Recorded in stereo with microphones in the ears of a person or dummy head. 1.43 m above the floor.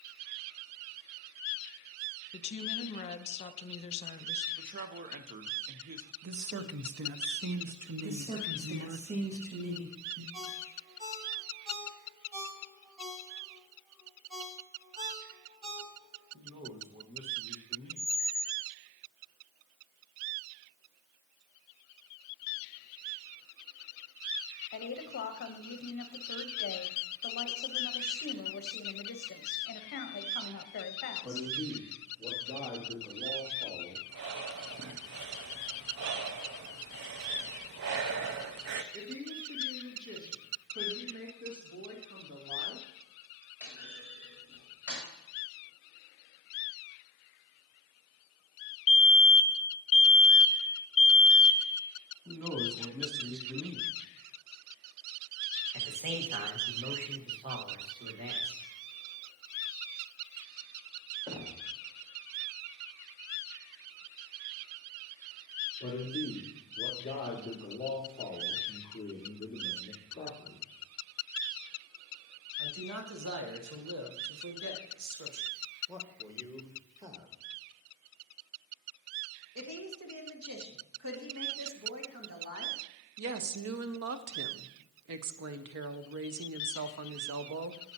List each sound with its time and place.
2.3 s a woman speaking: 35° left (ahead or behind), 0.7 m
4.6 s a man speaking: 40° right (ahead or behind), 0.7 m
6.2 s a man speaking: 50° right (ahead or behind), 0.6 m
8.0 s a man speaking: 40° right (ahead or behind), 1.4 m
10.3 s a ringtone: 45° right (ahead or behind), 3 m
16.3 s a man speaking: 35° right (ahead or behind), 1.4 m
18.0 s a squeak: 5° left (ahead or behind), 0.9 m
24.7 s a woman speaking: 50° left (ahead or behind), 0.9 m
31.2 s a man speaking: 20° right (ahead or behind), 2.5 m
34.1 s breathing: 55° right (ahead or behind), 0.5 m
38.9 s a woman speaking: 45° right (ahead or behind), 1.9 m
43.6 s a clunk: 15° right (ahead or behind), 5.5 m
48.9 s a fire alarm: 25° left (ahead or behind), 1.3 m
52.2 s a man speaking: 20° right (ahead or behind), 2.5 m
55.7 s a man speaking: 30° right (ahead or behind), 1.4 m
61.3 s knocking: 15° right (ahead or behind), 1.3 m
65.8 s a man speaking: 35° left (ahead or behind), 3.5 m
72.6 s a man speaking: 80° right, 0.9 m
75.9 s a man speaking: 20° right (ahead or behind), 1.1 m
79.5 s a woman speaking: 80° right, 1.7 m
83.2 s a woman speaking: 65° right (ahead or behind), 0.7 m